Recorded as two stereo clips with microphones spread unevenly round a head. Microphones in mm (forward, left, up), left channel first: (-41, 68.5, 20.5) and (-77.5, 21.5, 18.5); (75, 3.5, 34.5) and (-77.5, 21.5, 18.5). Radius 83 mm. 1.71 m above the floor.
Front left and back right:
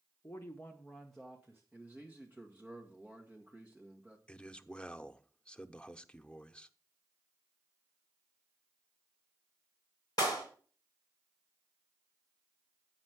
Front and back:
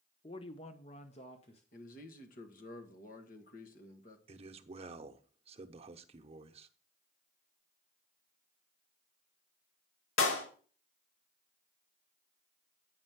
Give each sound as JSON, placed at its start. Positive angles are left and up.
{"t": 0.2, "sound": "a man speaking", "azimuth_deg": 30, "distance_m": 0.8}
{"t": 1.7, "sound": "a man speaking", "azimuth_deg": -45, "distance_m": 1.6}
{"t": 4.3, "sound": "a man speaking", "azimuth_deg": 120, "distance_m": 0.8}
{"t": 10.2, "sound": "a clap", "azimuth_deg": -10, "distance_m": 2.5}